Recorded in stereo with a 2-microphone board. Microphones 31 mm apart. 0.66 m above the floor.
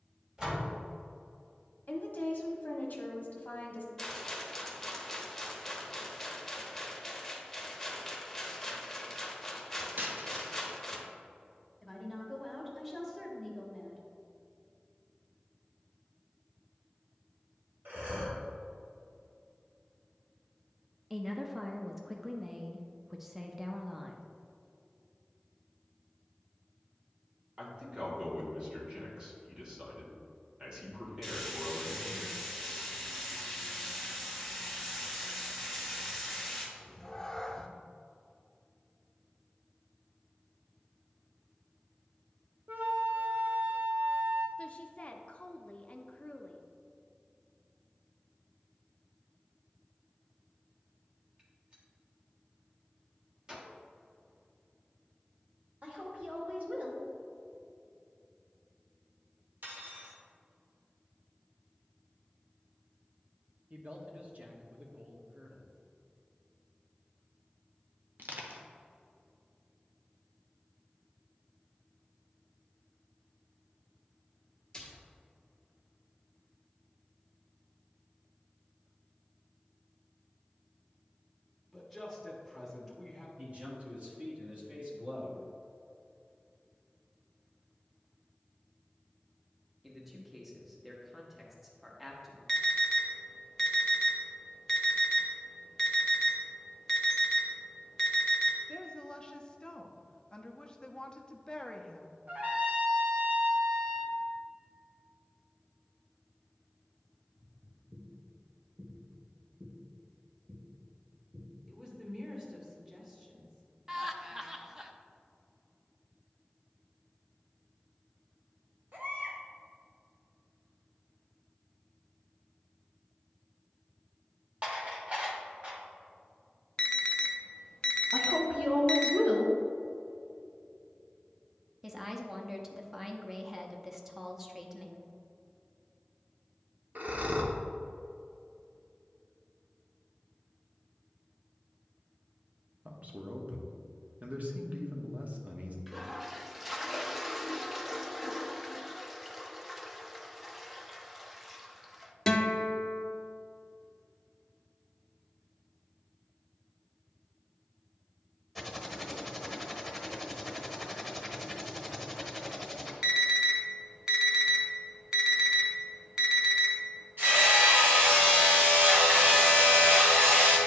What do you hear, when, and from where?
0.4 s a door slam: 25° right (ahead or behind), 1.9 m
1.9 s a woman speaking: 50° left (ahead or behind), 1.3 m
4.0 s a rattle: 5° left (ahead or behind), 1.2 m
10.0 s a dropped coin: 60° right (ahead or behind), 0.5 m
11.8 s a woman speaking: 10° right (ahead or behind), 1.4 m
17.9 s breathing: 80° right, 1.5 m
21.1 s a woman speaking: 10° right (ahead or behind), 0.5 m
27.6 s a man speaking: 30° right (ahead or behind), 2 m
31.2 s frying: centre (ahead or behind), 2.0 m
36.8 s a cat meowing: 10° left (ahead or behind), 0.6 m
42.7 s a flute: 60° right (ahead or behind), 0.5 m
44.6 s a woman speaking: 35° left (ahead or behind), 0.6 m
51.4 s a gunshot: 30° right (ahead or behind), 1.4 m
55.8 s a woman speaking: 50° right (ahead or behind), 1.9 m
59.6 s cutlery clinking: 75° right (ahead or behind), 1.3 m
63.7 s a man speaking: 45° right (ahead or behind), 0.9 m
68.2 s crushing: 75° right (ahead or behind), 0.8 m
74.7 s a splash: 15° left (ahead or behind), 1.3 m
81.7 s a man speaking: 10° right (ahead or behind), 1.3 m
83.4 s a man speaking: 40° right (ahead or behind), 1.7 m
89.8 s a man speaking: 5° right (ahead or behind), 1.0 m
92.5 s an alarm: 10° left (ahead or behind), 1.1 m
98.7 s a woman speaking: 20° left (ahead or behind), 0.6 m
102.3 s a trumpet: 55° right (ahead or behind), 1.2 m
107.4 s footsteps: 70° right (ahead or behind), 1.8 m
111.7 s a woman speaking: 25° right (ahead or behind), 1.8 m
113.9 s laughter: 20° right (ahead or behind), 0.5 m
118.9 s a baby crying: 70° right (ahead or behind), 1.4 m
124.6 s dishes clattering: 40° right (ahead or behind), 1.3 m
126.8 s an alarm: 25° left (ahead or behind), 0.5 m
128.1 s a woman speaking: 45° right (ahead or behind), 1.3 m
131.8 s a woman speaking: 10° right (ahead or behind), 0.7 m
136.9 s breathing: 55° right (ahead or behind), 0.6 m
142.8 s a man speaking: 50° right (ahead or behind), 0.8 m
145.9 s a toilet flushing: 10° right (ahead or behind), 0.6 m
152.3 s a guitar: 15° left (ahead or behind), 0.6 m
158.6 s typing on a keyboard: 5° right (ahead or behind), 1.1 m
163.0 s an alarm: 20° right (ahead or behind), 1.2 m
167.2 s hammering: 85° right, 2.0 m